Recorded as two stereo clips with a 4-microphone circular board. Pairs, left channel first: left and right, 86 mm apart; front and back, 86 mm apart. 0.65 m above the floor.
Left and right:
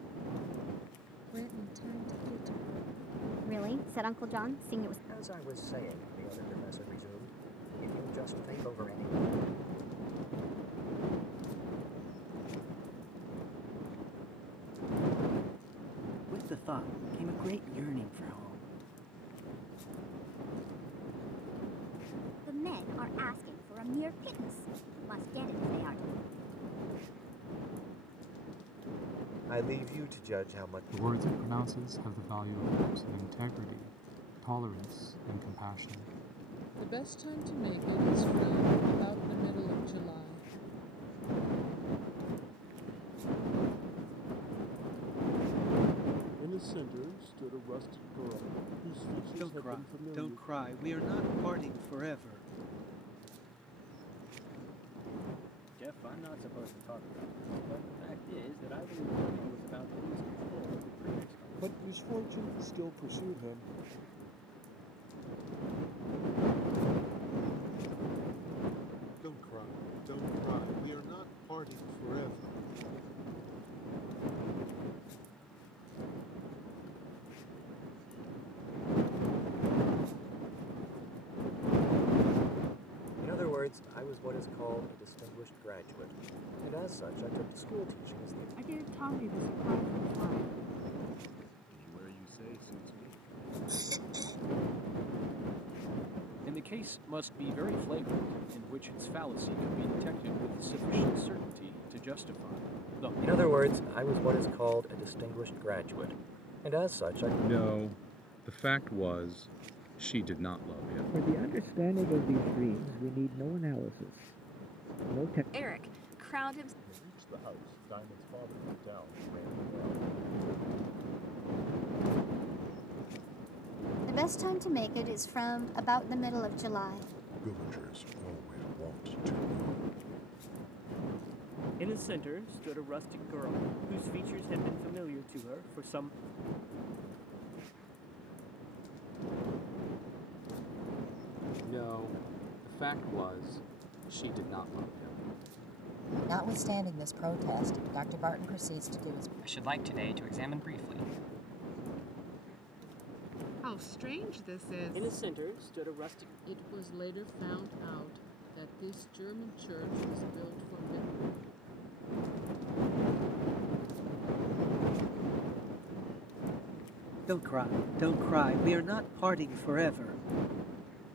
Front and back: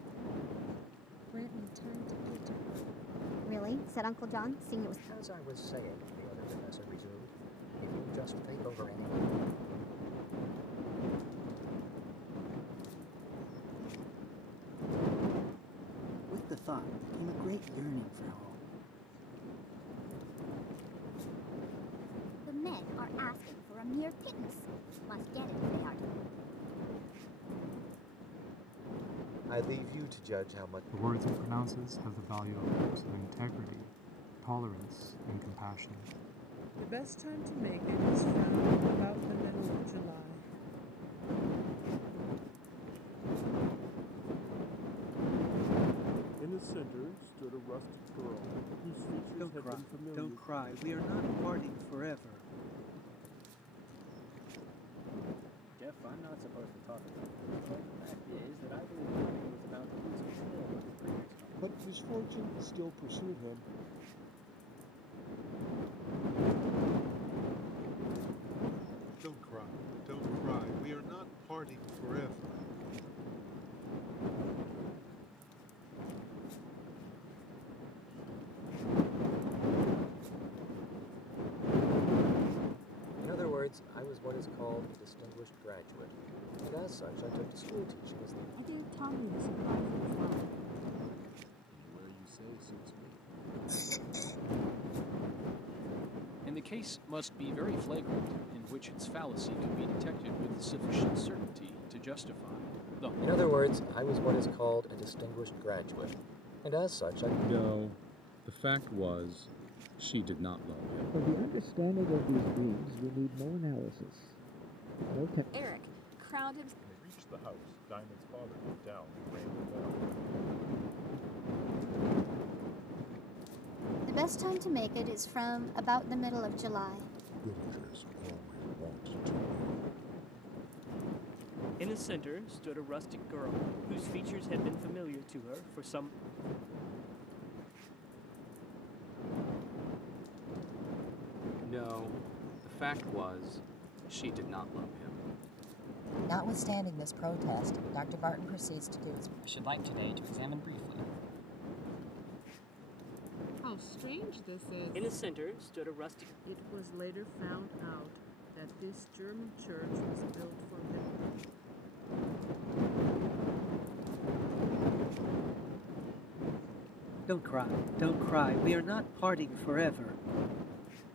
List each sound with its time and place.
1.3 s a woman speaking: 135° right
3.5 s a woman speaking: 35° right
5.1 s a man speaking: 40° left
16.3 s a man speaking: 155° right
22.5 s a woman speaking: 40° right
29.5 s a man speaking: 145° right
30.9 s a man speaking: 130° right
36.8 s a woman speaking: 120° left
46.4 s a man speaking: 60° right
49.4 s a man speaking: 10° right
55.8 s a man speaking: 155° left
61.6 s a man speaking: 140° right
69.2 s a man speaking: 95° left
83.2 s a man speaking: 35° left
88.6 s a woman speaking: 165° right
91.7 s a man speaking: 165° left
93.7 s a baby crying: 50° right
96.5 s a man speaking: 80° right
103.2 s a man speaking: 25° right
107.4 s a man speaking: 170° left
111.1 s a man speaking: 160° right
115.5 s a woman speaking: 175° right
116.8 s a man speaking: 95° right
124.1 s a woman speaking: 135° left
127.4 s a man speaking: 175° left
131.8 s a man speaking: 90° right
141.7 s a man speaking: 90° left
146.3 s a woman speaking: 45° right
149.4 s a man speaking: 175° right
153.6 s a woman speaking: 5° right
154.9 s a man speaking: 90° right
156.5 s a woman speaking: 120° left
167.3 s a man speaking: 50° right